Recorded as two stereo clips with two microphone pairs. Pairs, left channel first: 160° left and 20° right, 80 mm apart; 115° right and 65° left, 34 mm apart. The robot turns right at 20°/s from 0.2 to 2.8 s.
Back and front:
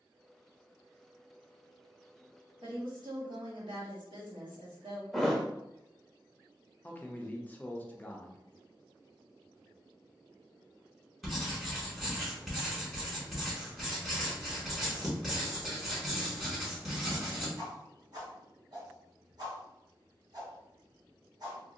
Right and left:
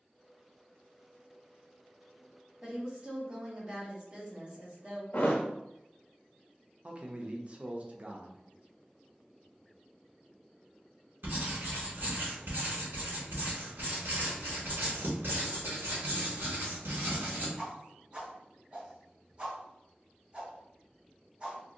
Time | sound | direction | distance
2.6 | a woman speaking | straight ahead | 1.4 m
5.1 | a thud | 105° right | 0.8 m
6.8 | a man speaking | 95° left | 0.5 m
11.2 | writing | 65° left | 1.5 m
17.6 | a whoosh | 10° left | 1.8 m